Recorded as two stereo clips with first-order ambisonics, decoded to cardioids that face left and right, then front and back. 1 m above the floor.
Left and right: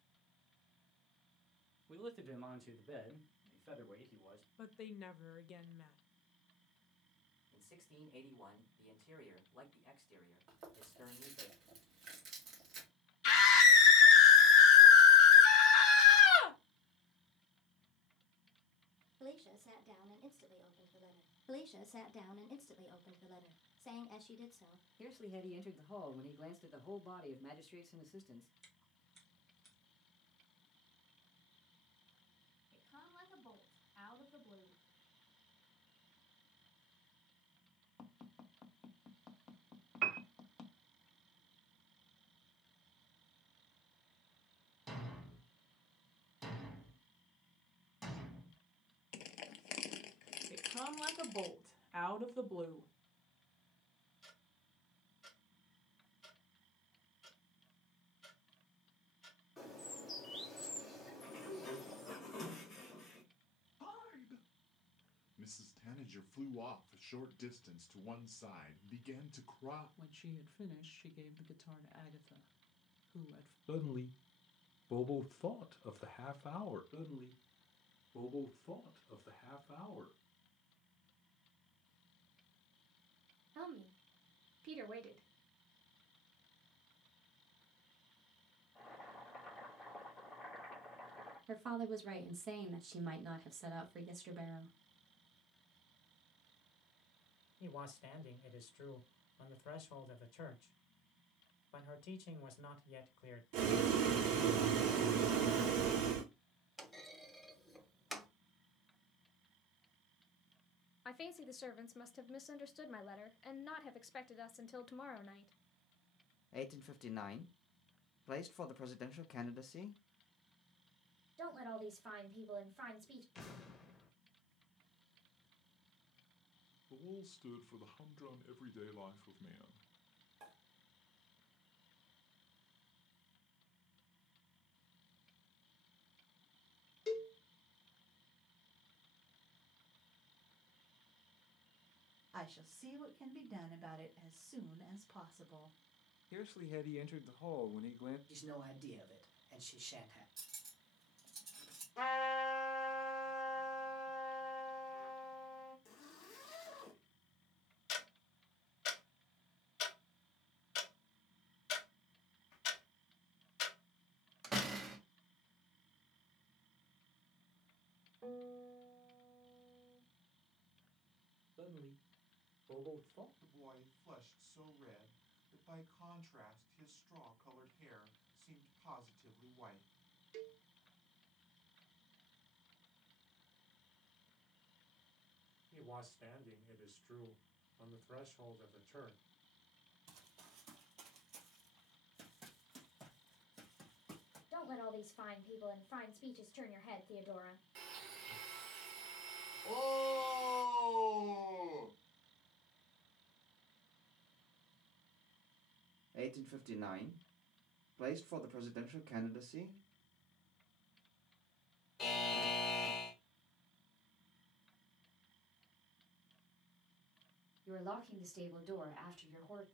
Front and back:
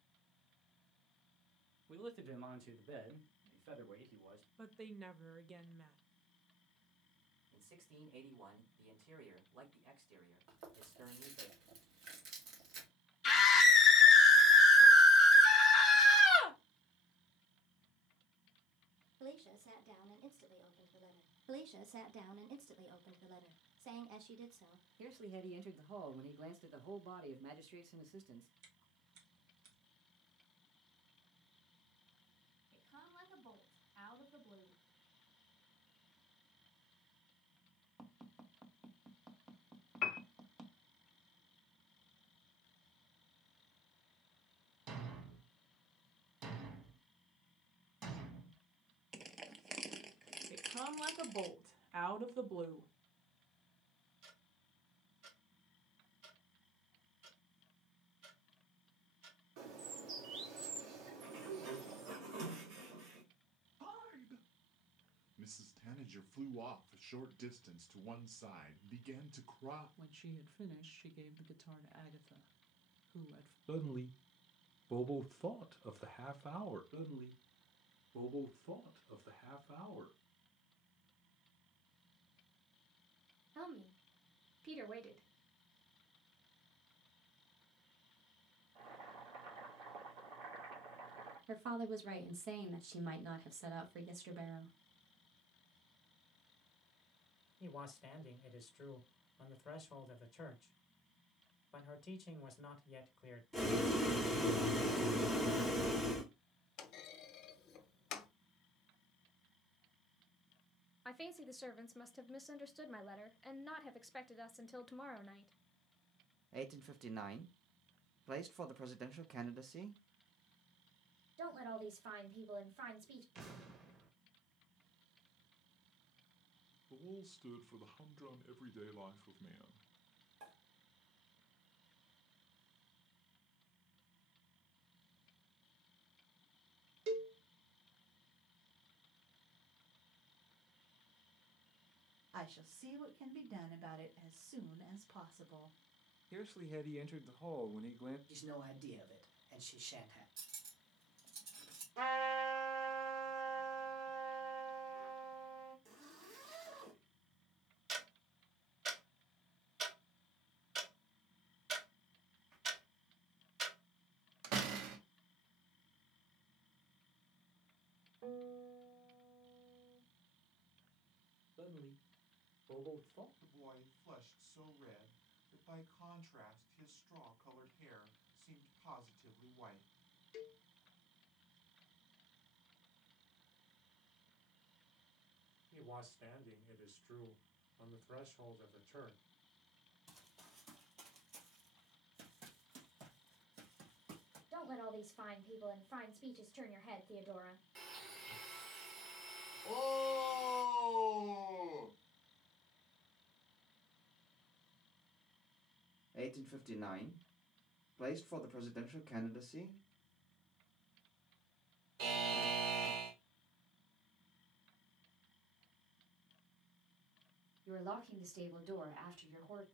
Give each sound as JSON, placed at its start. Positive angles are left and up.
{"t": 1.9, "sound": "a man speaking", "azimuth_deg": -145, "distance_m": 0.9}
{"t": 4.6, "sound": "a woman speaking", "azimuth_deg": 115, "distance_m": 0.6}
{"t": 7.5, "sound": "a man speaking", "azimuth_deg": 160, "distance_m": 2.5}
{"t": 10.5, "sound": "chewing", "azimuth_deg": -145, "distance_m": 1.8}
{"t": 13.2, "sound": "a scream", "azimuth_deg": 65, "distance_m": 0.6}
{"t": 19.2, "sound": "a woman speaking", "azimuth_deg": -165, "distance_m": 2.0}
{"t": 21.5, "sound": "a woman speaking", "azimuth_deg": 165, "distance_m": 1.3}
{"t": 25.0, "sound": "a man speaking", "azimuth_deg": 170, "distance_m": 1.0}
{"t": 28.6, "sound": "chewing", "azimuth_deg": -170, "distance_m": 1.6}
{"t": 32.7, "sound": "a woman speaking", "azimuth_deg": 160, "distance_m": 3.5}
{"t": 38.0, "sound": "tapping", "azimuth_deg": 120, "distance_m": 0.5}
{"t": 40.0, "sound": "a piano", "azimuth_deg": -45, "distance_m": 0.5}
{"t": 44.9, "sound": "a thud", "azimuth_deg": -170, "distance_m": 1.0}
{"t": 49.1, "sound": "crushing", "azimuth_deg": 110, "distance_m": 0.6}
{"t": 50.5, "sound": "a woman speaking", "azimuth_deg": 180, "distance_m": 0.9}
{"t": 54.2, "sound": "ticking", "azimuth_deg": -175, "distance_m": 2.0}
{"t": 59.6, "sound": "a bird", "azimuth_deg": 175, "distance_m": 2.0}
{"t": 61.2, "sound": "a sliding door", "azimuth_deg": 155, "distance_m": 2.0}
{"t": 63.8, "sound": "a man speaking", "azimuth_deg": 150, "distance_m": 1.0}
{"t": 70.0, "sound": "a woman speaking", "azimuth_deg": 145, "distance_m": 0.9}
{"t": 73.7, "sound": "a man speaking", "azimuth_deg": 120, "distance_m": 0.6}
{"t": 76.9, "sound": "a man speaking", "azimuth_deg": 150, "distance_m": 2.5}
{"t": 83.5, "sound": "a woman speaking", "azimuth_deg": -125, "distance_m": 1.6}
{"t": 88.8, "sound": "boiling", "azimuth_deg": 165, "distance_m": 2.0}
{"t": 91.5, "sound": "a woman speaking", "azimuth_deg": -155, "distance_m": 1.5}
{"t": 97.6, "sound": "a man speaking", "azimuth_deg": 70, "distance_m": 1.1}
{"t": 103.5, "sound": "boiling", "azimuth_deg": -100, "distance_m": 1.4}
{"t": 106.8, "sound": "a clunk", "azimuth_deg": 0, "distance_m": 0.8}
{"t": 111.0, "sound": "a woman speaking", "azimuth_deg": 90, "distance_m": 0.5}
{"t": 116.5, "sound": "a man speaking", "azimuth_deg": 135, "distance_m": 0.6}
{"t": 121.4, "sound": "a woman speaking", "azimuth_deg": -165, "distance_m": 1.7}
{"t": 123.3, "sound": "an explosion", "azimuth_deg": 145, "distance_m": 0.8}
{"t": 126.9, "sound": "a man speaking", "azimuth_deg": 105, "distance_m": 0.7}
{"t": 130.4, "sound": "a pop", "azimuth_deg": -135, "distance_m": 1.9}
{"t": 137.1, "sound": "a cowbell", "azimuth_deg": 165, "distance_m": 1.2}
{"t": 142.3, "sound": "a woman speaking", "azimuth_deg": -160, "distance_m": 1.1}
{"t": 146.3, "sound": "a man speaking", "azimuth_deg": 95, "distance_m": 0.6}
{"t": 148.3, "sound": "a man speaking", "azimuth_deg": -150, "distance_m": 2.0}
{"t": 150.4, "sound": "cutlery clinking", "azimuth_deg": -155, "distance_m": 2.0}
{"t": 152.0, "sound": "a trumpet", "azimuth_deg": 155, "distance_m": 1.7}
{"t": 155.8, "sound": "a zipper", "azimuth_deg": 120, "distance_m": 1.5}
{"t": 157.9, "sound": "ticking", "azimuth_deg": 115, "distance_m": 0.9}
{"t": 164.4, "sound": "a door slam", "azimuth_deg": -165, "distance_m": 0.9}
{"t": 168.2, "sound": "a guitar", "azimuth_deg": -165, "distance_m": 3.0}
{"t": 171.6, "sound": "a man speaking", "azimuth_deg": -145, "distance_m": 2.0}
{"t": 173.4, "sound": "a man speaking", "azimuth_deg": -150, "distance_m": 3.0}
{"t": 180.3, "sound": "a cowbell", "azimuth_deg": -55, "distance_m": 0.7}
{"t": 185.7, "sound": "a man speaking", "azimuth_deg": -165, "distance_m": 2.5}
{"t": 190.1, "sound": "running footsteps", "azimuth_deg": -100, "distance_m": 1.7}
{"t": 194.5, "sound": "a woman speaking", "azimuth_deg": 115, "distance_m": 1.2}
{"t": 197.8, "sound": "a blender", "azimuth_deg": -120, "distance_m": 1.7}
{"t": 199.6, "sound": "a shout", "azimuth_deg": 50, "distance_m": 1.2}
{"t": 206.1, "sound": "a man speaking", "azimuth_deg": -95, "distance_m": 1.2}
{"t": 212.0, "sound": "a buzzer", "azimuth_deg": 160, "distance_m": 2.0}
{"t": 217.7, "sound": "a woman speaking", "azimuth_deg": -170, "distance_m": 3.0}